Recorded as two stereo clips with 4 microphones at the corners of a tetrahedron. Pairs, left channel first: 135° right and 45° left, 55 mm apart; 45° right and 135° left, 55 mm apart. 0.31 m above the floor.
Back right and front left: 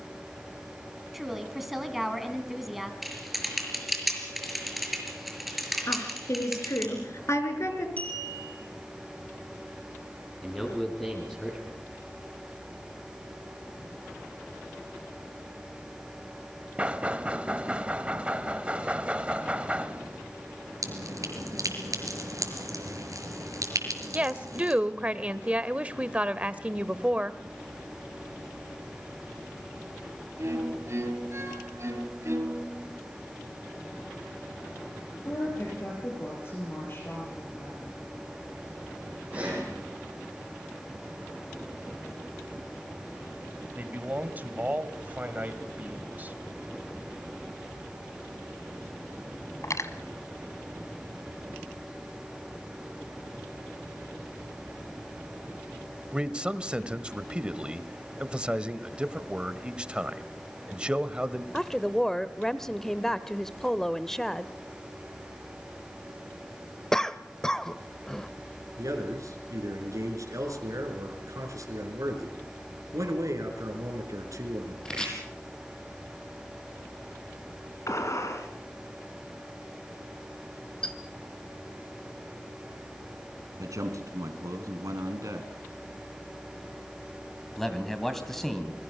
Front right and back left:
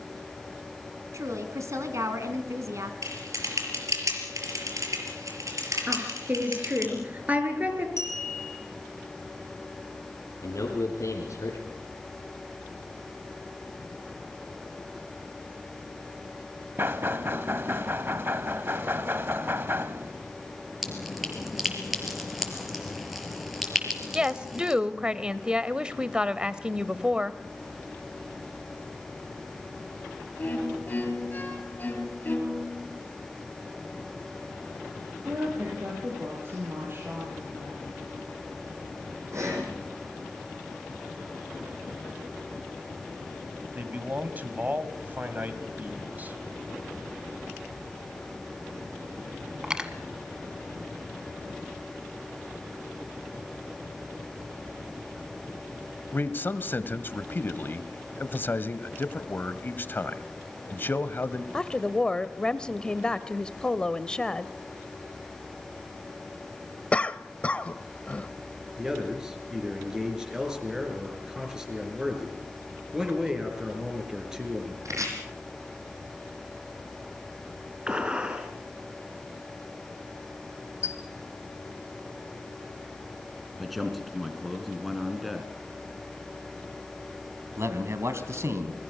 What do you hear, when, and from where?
1.1 s a woman speaking: 130° left, 3 m
3.0 s typing on a keyboard: 135° left, 5.5 m
5.9 s a woman speaking: 165° right, 5 m
8.0 s a clink: 75° right, 9 m
10.4 s a man speaking: 55° right, 4 m
16.8 s knocking: 110° left, 1.1 m
20.8 s dripping: 50° left, 4.5 m
24.1 s a woman speaking: 85° left, 0.9 m
30.4 s a violin: 10° left, 5 m
35.2 s a woman speaking: straight behind, 7 m
39.3 s breathing: 110° left, 9.5 m
43.8 s a man speaking: 95° left, 2 m
49.6 s cutlery clinking: 150° right, 1.3 m
56.1 s a man speaking: 20° right, 1.2 m
61.5 s a woman speaking: 75° right, 0.9 m
66.9 s a cough: 70° right, 0.9 m
68.8 s a man speaking: 55° left, 5.5 m
74.8 s chopping: 150° left, 5.5 m
77.9 s a gunshot: 155° right, 3 m
80.8 s a squeak: 65° right, 1.1 m
83.6 s a man speaking: 45° left, 2.5 m
87.6 s a man speaking: 140° left, 2.5 m